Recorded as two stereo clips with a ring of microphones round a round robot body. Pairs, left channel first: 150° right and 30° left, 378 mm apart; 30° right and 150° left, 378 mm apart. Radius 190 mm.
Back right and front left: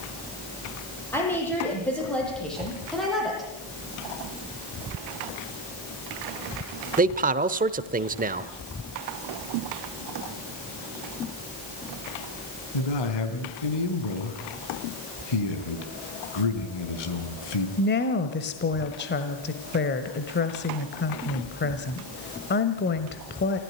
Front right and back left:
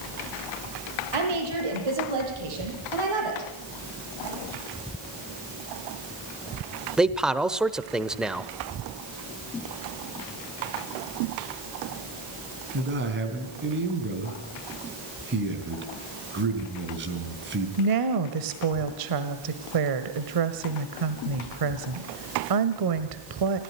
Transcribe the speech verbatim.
I majored in physical education, and I love it. They pot all sorts of things now. And I haven't any umbrella. He echoed, grinning at his own feet. Now, the spoiled child declared, addressing the company present, I'm going to play.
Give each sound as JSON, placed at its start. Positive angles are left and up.
{"t": 1.1, "sound": "a woman speaking", "azimuth_deg": 125, "distance_m": 9.0}
{"t": 7.0, "sound": "a man speaking", "azimuth_deg": 65, "distance_m": 1.0}
{"t": 12.7, "sound": "a man speaking", "azimuth_deg": -150, "distance_m": 4.0}
{"t": 17.8, "sound": "a woman speaking", "azimuth_deg": 150, "distance_m": 1.5}